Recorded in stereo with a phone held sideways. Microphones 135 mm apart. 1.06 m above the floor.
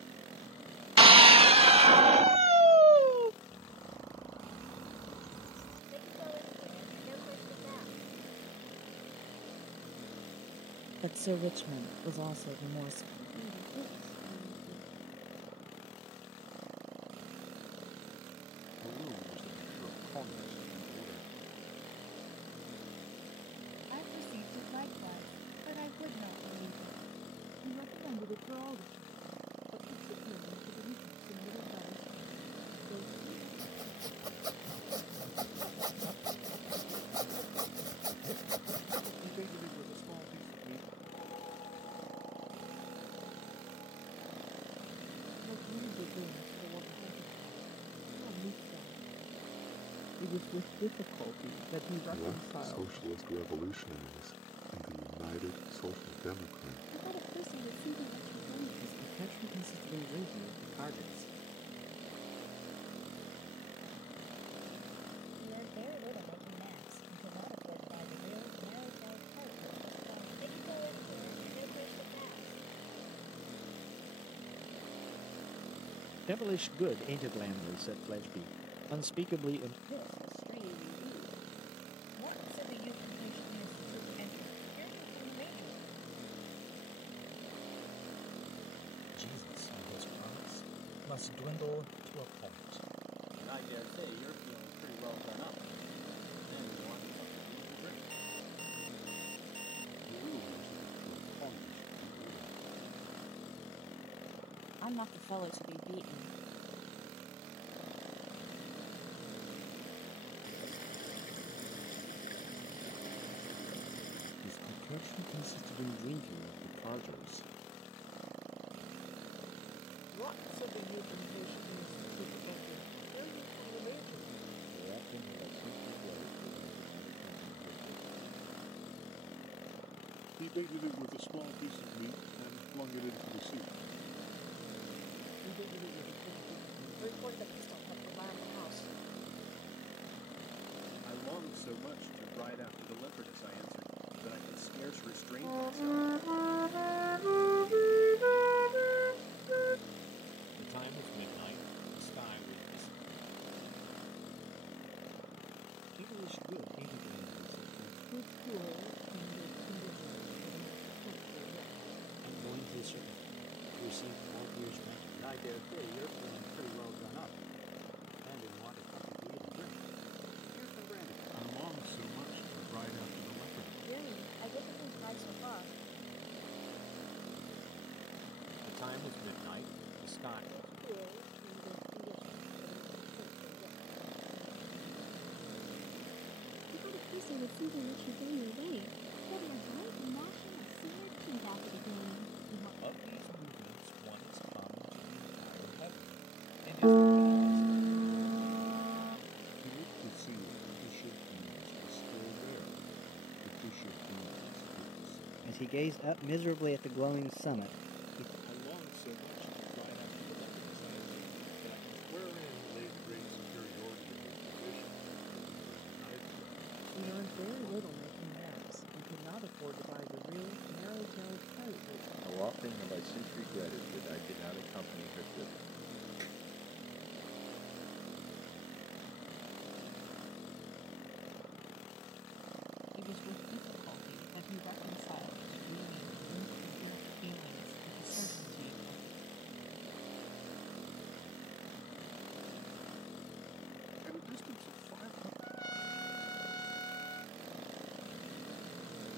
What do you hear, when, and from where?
1.0 s a scream: 40° right (ahead or behind); by 3.3 s 55° right (ahead or behind)
3.5 s a bird: 25° left (ahead or behind)
5.9 s a woman speaking: 15° right (ahead or behind)
11.0 s a woman speaking: 55° right (ahead or behind)
13.2 s a woman speaking: 30° left (ahead or behind)
18.8 s a man speaking: 5° left (ahead or behind)
23.9 s a woman speaking: 85° right
27.6 s a woman speaking: 35° right (ahead or behind)
33.6 s sawing: 30° right (ahead or behind)
39.2 s a man speaking: 20° right (ahead or behind)
40.9 s a whoosh: 65° left (ahead or behind)
45.4 s a woman speaking: 30° right (ahead or behind)
50.2 s a woman speaking: 30° left (ahead or behind)
52.1 s a man speaking: 5° left (ahead or behind)
56.9 s a woman speaking: 75° left (ahead or behind)
58.8 s a man speaking: 20° right (ahead or behind)
65.4 s a woman speaking: 60° right (ahead or behind)
70.4 s a woman speaking: 60° left (ahead or behind)
76.3 s a man speaking: 10° right (ahead or behind)
79.8 s a woman speaking: 55° left (ahead or behind)
82.2 s a woman speaking: 90° left
89.1 s a man speaking: 50° left (ahead or behind)
93.4 s a man speaking: 30° right (ahead or behind)
98.1 s an alarm clock: 80° left
100.1 s a man speaking: 80° left
104.8 s a woman speaking: 50° left (ahead or behind)
110.4 s dripping: 85° left
114.4 s a man speaking: 50° left (ahead or behind)
120.1 s a woman speaking: 40° left (ahead or behind)
124.7 s a man speaking: 45° right (ahead or behind)
130.4 s a man speaking: 45° left (ahead or behind)
135.4 s a man speaking: 40° right (ahead or behind)
137.0 s a woman speaking: 30° left (ahead or behind)
141.1 s a man speaking: 20° left (ahead or behind)
145.4 s a flute: 25° right (ahead or behind)
150.6 s a man speaking: 55° left (ahead or behind)
156.0 s a man speaking: 55° right (ahead or behind)
158.1 s a woman speaking: 20° left (ahead or behind)
162.2 s a man speaking: 60° right (ahead or behind)
165.1 s a man speaking: 15° left (ahead or behind)
171.3 s a man speaking: 15° right (ahead or behind)
173.9 s a woman speaking: 30° left (ahead or behind)
178.6 s a man speaking: 30° right (ahead or behind)
180.5 s a woman speaking: 40° right (ahead or behind)
186.7 s a woman speaking: 45° right (ahead or behind)
189.3 s a woman speaking: 40° left (ahead or behind)
192.8 s a man speaking: 70° left (ahead or behind)
196.8 s a piano: 65° right (ahead or behind)
199.6 s a man speaking: 50° left (ahead or behind)
205.4 s a man speaking: 65° left (ahead or behind)
208.4 s a man speaking: 65° left (ahead or behind)
212.1 s a man speaking: 15° left (ahead or behind)
216.9 s a woman speaking: 25° right (ahead or behind)
222.2 s a man speaking: 5° right (ahead or behind)
226.2 s a clap: 25° right (ahead or behind)
233.0 s a woman speaking: 45° left (ahead or behind)
238.1 s a hiss: 70° left (ahead or behind)
244.1 s a man speaking: 5° left (ahead or behind)
245.4 s a trumpet: 30° left (ahead or behind)